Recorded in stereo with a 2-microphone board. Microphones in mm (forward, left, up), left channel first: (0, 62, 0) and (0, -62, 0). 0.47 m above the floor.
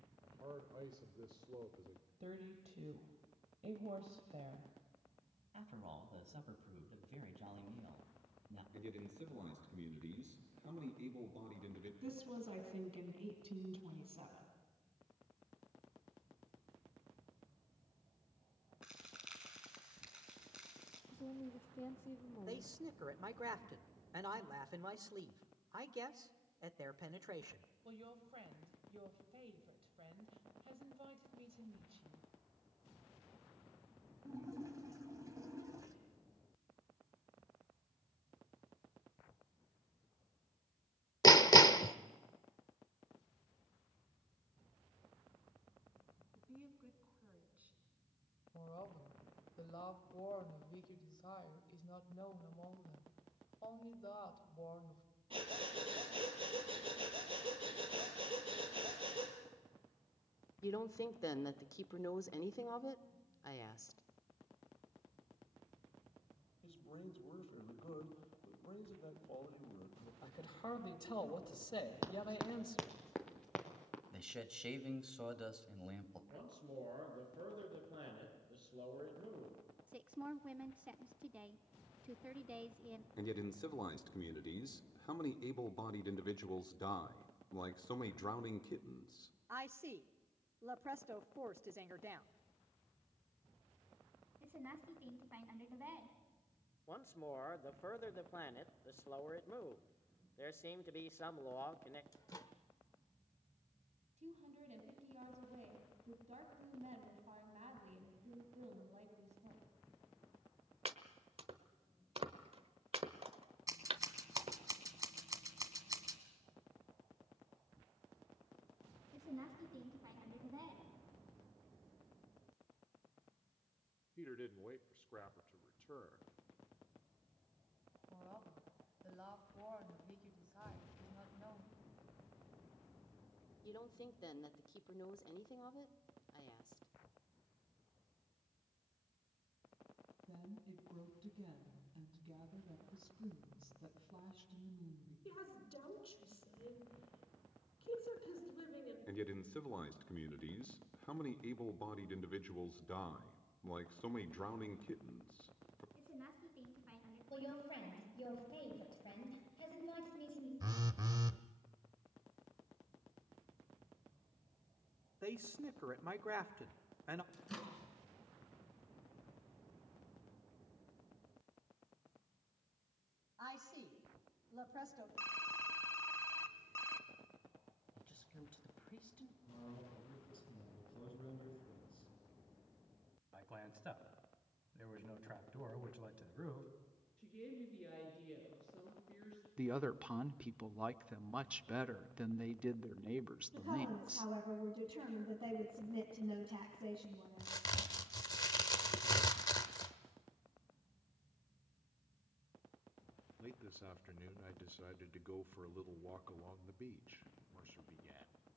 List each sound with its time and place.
0.2 s a man speaking: 40° right (ahead or behind), 1.9 m; by 2.1 s 35° right (ahead or behind), 1.2 m
2.2 s a woman speaking: 65° right (ahead or behind), 1.8 m
5.5 s a man speaking: 65° right (ahead or behind), 3 m
8.7 s a man speaking: 75° right (ahead or behind), 6 m
12.0 s a woman speaking: 50° right (ahead or behind), 4 m
18.8 s a crack: 5° right (ahead or behind), 5.5 m
21.1 s a woman speaking: 20° left (ahead or behind), 0.9 m
22.5 s a man speaking: 30° right (ahead or behind), 1.2 m
27.9 s a woman speaking: 50° right (ahead or behind), 2.5 m
34.2 s a splash: 25° right (ahead or behind), 3 m
41.2 s hammering: 30° left (ahead or behind), 0.8 m
46.4 s a woman speaking: 10° right (ahead or behind), 4 m
48.5 s a woman speaking: 40° left (ahead or behind), 2.5 m
55.3 s breathing: 45° right (ahead or behind), 3 m
60.6 s a woman speaking: 30° left (ahead or behind), 0.9 m
66.6 s a man speaking: 55° left (ahead or behind), 2.5 m
70.2 s a man speaking: 35° left (ahead or behind), 2 m
72.0 s running footsteps: 25° right (ahead or behind), 1.0 m; by 74.0 s 10° left (ahead or behind), 3.5 m
74.1 s a man speaking: 5° right (ahead or behind), 2.0 m
76.3 s a man speaking: 40° right (ahead or behind), 8 m
79.9 s a woman speaking: 10° right (ahead or behind), 0.7 m
83.2 s a man speaking: 35° left (ahead or behind), 1.1 m
89.5 s a woman speaking: 20° right (ahead or behind), 0.7 m
94.4 s a woman speaking: 15° right (ahead or behind), 3.5 m
96.9 s a man speaking: 20° left (ahead or behind), 0.8 m
102.1 s a microwave: 30° left (ahead or behind), 1.1 m
104.2 s a woman speaking: 70° right (ahead or behind), 4 m
110.8 s chopping: 55° right (ahead or behind), 1.2 m
113.7 s scissors: 30° right (ahead or behind), 2 m
119.1 s a woman speaking: 30° right (ahead or behind), 4 m
124.2 s a man speaking: 10° left (ahead or behind), 0.8 m
128.1 s a woman speaking: 10° right (ahead or behind), 3 m
130.7 s a cupboard door: 35° left (ahead or behind), 7.5 m
133.6 s a woman speaking: 35° left (ahead or behind), 1.1 m
140.3 s a woman speaking: 45° right (ahead or behind), 3.5 m
145.2 s a woman speaking: 45° left (ahead or behind), 5.5 m
149.1 s a man speaking: 10° left (ahead or behind), 1.1 m
155.9 s a woman speaking: 15° right (ahead or behind), 5 m
157.3 s a woman speaking: 35° left (ahead or behind), 9.5 m
160.6 s a phone buzzing: 30° right (ahead or behind), 0.8 m
165.2 s a man speaking: 20° right (ahead or behind), 1.1 m
167.3 s a microwave: 5° left (ahead or behind), 6 m
173.4 s a woman speaking: 30° right (ahead or behind), 4 m
175.2 s typing on a keyboard: 20° left (ahead or behind), 1.1 m
177.9 s a woman speaking: 10° left (ahead or behind), 2.5 m
179.5 s a man speaking: 40° left (ahead or behind), 8 m
183.3 s a man speaking: 10° right (ahead or behind), 3 m
187.2 s a woman speaking: 5° left (ahead or behind), 7 m
189.6 s a woman speaking: 10° right (ahead or behind), 0.7 m
193.5 s a woman speaking: 45° right (ahead or behind), 3.5 m
197.4 s a crack: 35° left (ahead or behind), 1.3 m
203.4 s a man speaking: 15° right (ahead or behind), 0.9 m